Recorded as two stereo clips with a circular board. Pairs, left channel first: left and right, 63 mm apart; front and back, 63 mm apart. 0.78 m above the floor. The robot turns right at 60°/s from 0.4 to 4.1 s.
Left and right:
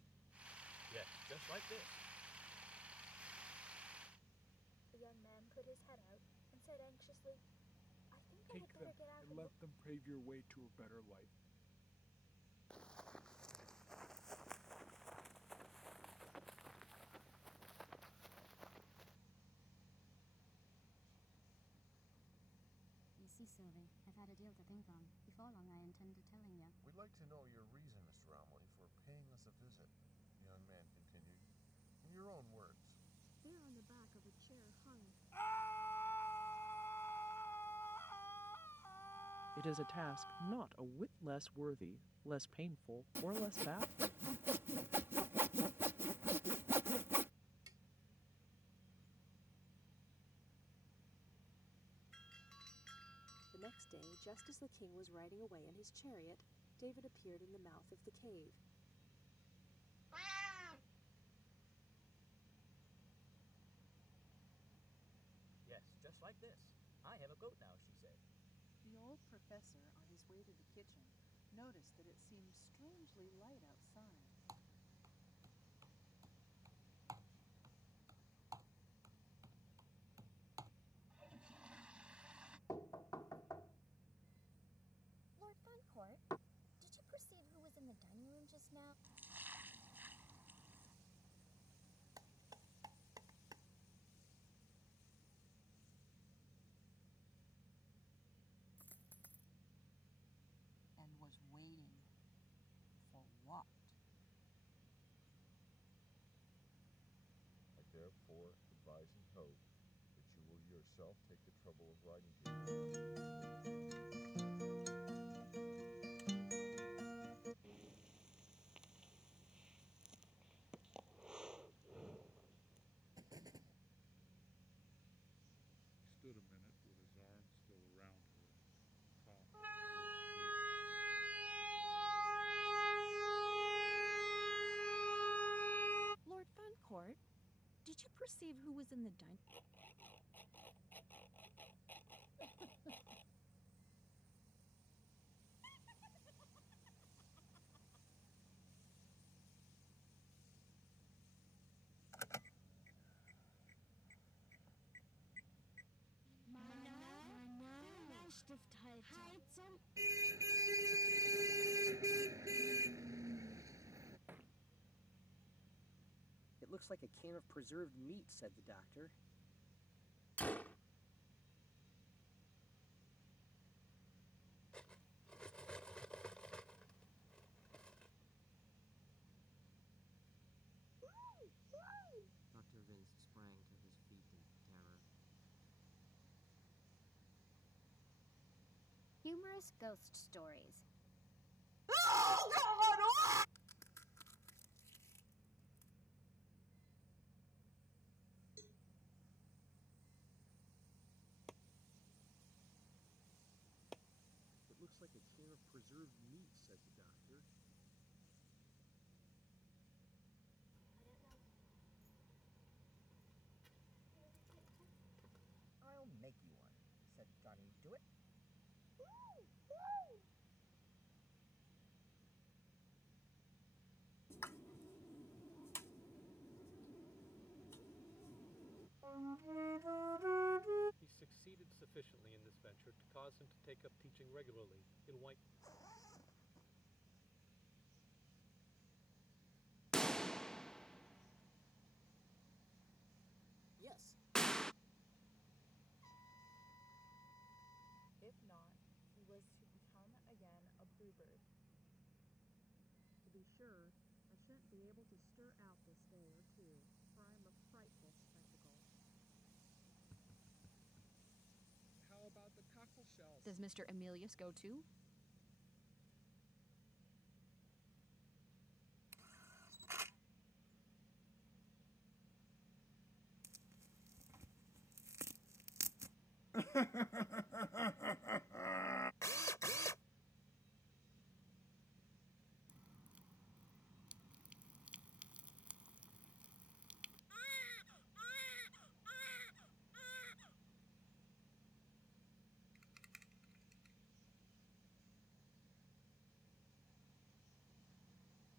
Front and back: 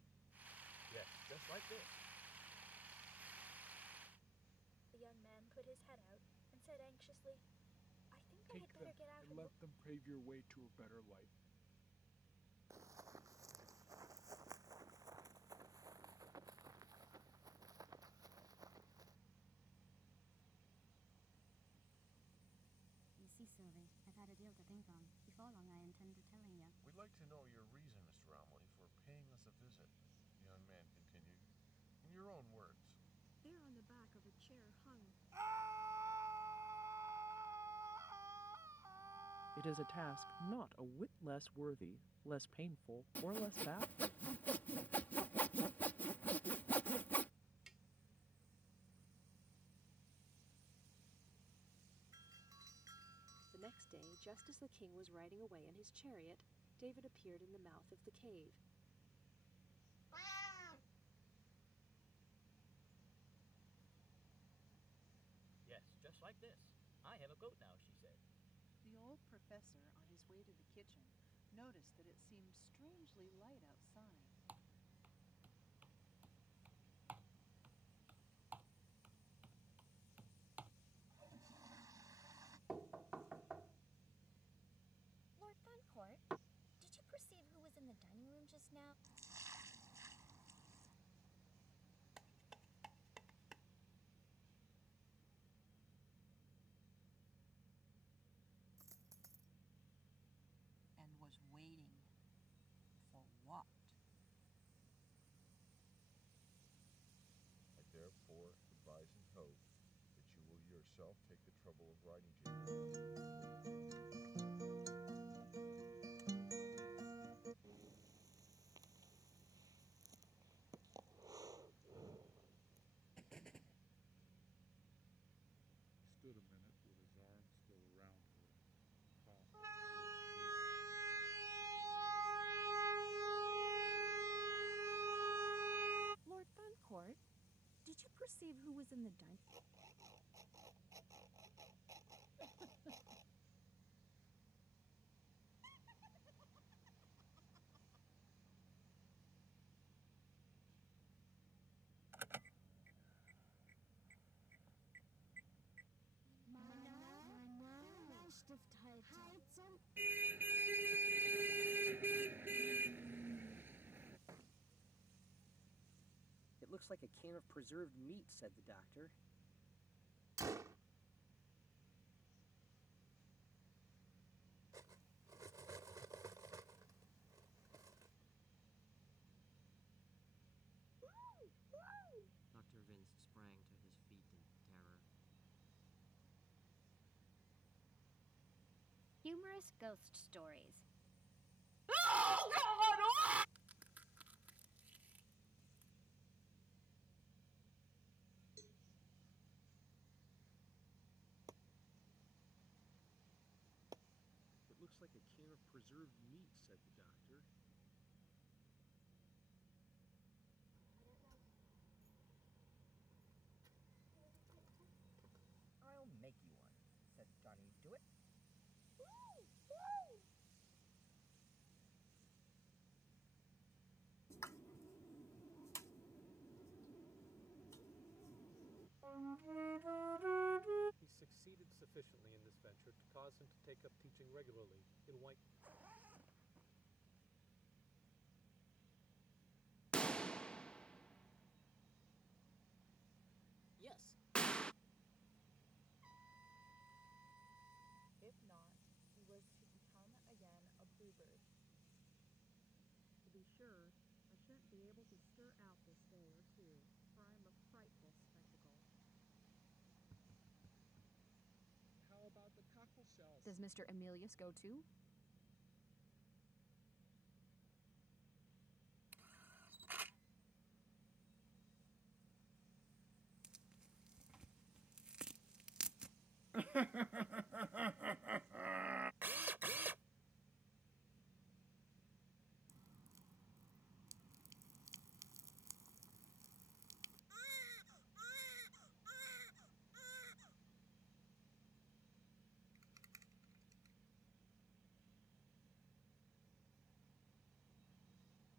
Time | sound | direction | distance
0.9 | a man speaking | 20° right | ?
4.9 | a woman speaking | 90° left | ?
8.5 | a man speaking | 50° left | ?
12.7 | running footsteps | 160° left | ?
23.2 | a woman speaking | 120° left | ?
26.8 | a man speaking | 105° right | ?
33.4 | a woman speaking | 95° right | ?
35.3 | a scream | 145° left | ?
39.6 | a woman speaking | 30° right | ?
43.1 | sawing | 50° right | ?
47.7 | tapping | 100° right | ?
52.1 | a doorbell | 170° left | ?
53.5 | a woman speaking | 110° left | ?
60.1 | a cat meowing | 10° right | ?
65.7 | a man speaking | 115° right | ?
68.8 | a woman speaking | 75° left | ?
74.5 | typing on a keyboard | 115° right | ?
81.1 | a toilet flushing | 165° right | ?
82.7 | knocking | 105° left | ?
85.4 | a woman speaking | 95° right | ?
89.0 | a splash | 145° right | ?
92.2 | dishes clattering | 100° right | ?
98.8 | a dropped coin | 150° left | ?
101.0 | a woman speaking | 95° left | ?
107.8 | a man speaking | 95° left | ?
112.5 | a guitar | straight behind | ?
117.6 | breathing | 170° right | ?
123.2 | an explosion | 80° right | ?
126.0 | a man speaking | 165° left | ?
129.5 | a siren | 145° right | ?
136.3 | a woman speaking | 165° left | ?
139.5 | an alarm clock | 150° left | ?
142.4 | a giggle | 110° left | ?
145.6 | laughter | 145° left | ?
152.1 | an alarm | 130° left | ?
156.2 | a cupboard door | 170° left | ?
160.0 | a car horn | 120° right | ?
164.3 | a thud | 150° right | ?
166.6 | a man speaking | 45° left | ?
170.4 | a gunshot | 155° left | ?
174.7 | cutlery clinking | 165° left | ?
181.0 | a bird | 125° right | ?
182.5 | a man speaking | 95° right | ?
189.2 | a woman speaking | 110° left | ?
191.9 | a scream | 115° right | ?
193.6 | a crack | 120° left | ?
198.6 | a cowbell | 140° right | ?
201.5 | chopping | 175° left | ?
204.7 | a man speaking | 75° right | ?
210.7 | a child speaking | 175° right | ?
215.8 | a man speaking | 125° right | ?
219.0 | a bird | 110° right | ?
224.3 | a pop | 40° left | ?
229.0 | a flute | 125° right | ?
231.0 | a man speaking | 155° left | ?
235.4 | a zipper | 115° left | ?
239.9 | a pop | 25° left | ?
243.8 | a man speaking | 75° right | ?
246.0 | a trumpet | 110° left | ?
248.2 | a woman speaking | 135° left | ?
253.2 | a woman speaking | 125° right | ?
260.1 | tapping | 165° left | ?
262.0 | a woman speaking | 175° left | ?
263.4 | a woman speaking | 15° right | ?
269.1 | a camera shutter | 125° right | ?
273.4 | tearing paper | 105° right | ?
276.5 | laughter | 120° left | ?
279.2 | a drill | 125° left | ?
282.7 | dripping | 160° right | ?
287.3 | a baby crying | 160° left | ?
292.8 | a rattle | 175° right | ?